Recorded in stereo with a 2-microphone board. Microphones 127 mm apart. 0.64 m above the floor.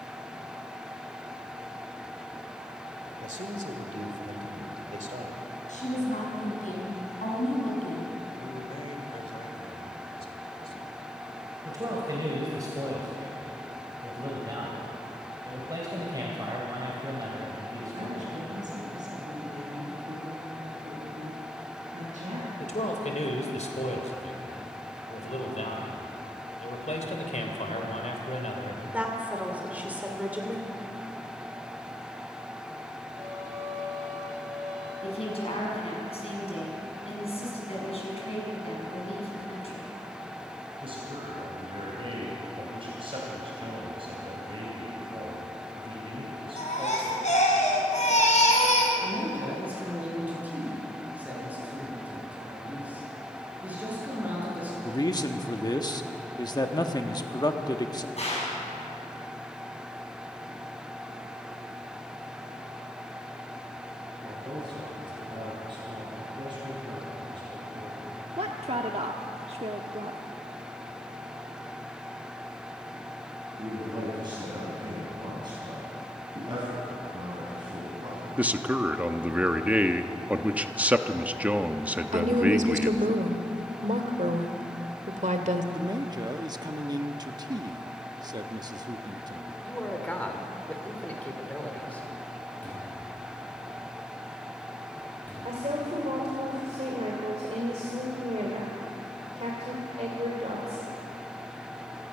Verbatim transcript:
As soon as they were due for them to meet, they started. She was not thinking, only looking. The twelve canoes were spoiled with little down. They were placed in the campfire, one after another, and used for The twelve canoes were spoiled with little down. They were placed in the campfire, one after another. That settles it, she said rigidly. They came to our camp the same day and insisted that we should trade with them for the Inca country. This occurred on the very day of which acceptance notice of that day before the Incas also. America is familiar to tea, said Mister He's just come round to this. The reason for this is that nothing is productive except What trotted off? Shrilled Brooke. This occurred on the very day on which Septimus Jones had been vaguely... I knew it was Mister Boone. Mark Boone, replied Duncan. Dementia is coming in to tea, said Missus Hoopington. You are a god with infinite capabilities. I sailed from Baltimore to Saint Michael to end the Santa Maria, Captain Edward Dawson.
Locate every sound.
3.2 s a man speaking: 75° right (ahead or behind), 2.0 m
5.7 s a woman speaking: 75° left (ahead or behind), 5.5 m
8.4 s a man speaking: 45° left (ahead or behind), 2 m
11.7 s a man speaking: 30° right (ahead or behind), 3 m
17.9 s a woman speaking: 70° right (ahead or behind), 8 m
22.6 s a man speaking: 65° left (ahead or behind), 3 m
28.9 s a woman speaking: 15° right (ahead or behind), 2 m
33.2 s a violin: 60° right (ahead or behind), 6 m
35.0 s a woman speaking: 50° left (ahead or behind), 6.5 m
40.8 s a man speaking: 45° right (ahead or behind), 3.5 m
46.6 s a baby crying: 65° left (ahead or behind), 4 m
49.0 s a man speaking: 10° right (ahead or behind), 7 m
54.8 s a man speaking: 35° left (ahead or behind), 1.2 m
58.2 s a gunshot: 55° left (ahead or behind), 6 m
64.2 s a man speaking: 40° right (ahead or behind), 8.5 m
68.4 s a woman speaking: 55° right (ahead or behind), 0.9 m
73.6 s a man speaking: 35° right (ahead or behind), 5 m
78.4 s a man speaking: 10° right (ahead or behind), 0.7 m
82.1 s a woman speaking: 75° right (ahead or behind), 1.8 m
85.7 s a man speaking: 30° right (ahead or behind), 0.7 m
89.6 s a man speaking: 15° left (ahead or behind), 2.5 m
92.6 s a cupboard door: 15° left (ahead or behind), 5 m
95.5 s a woman speaking: 60° right (ahead or behind), 2.5 m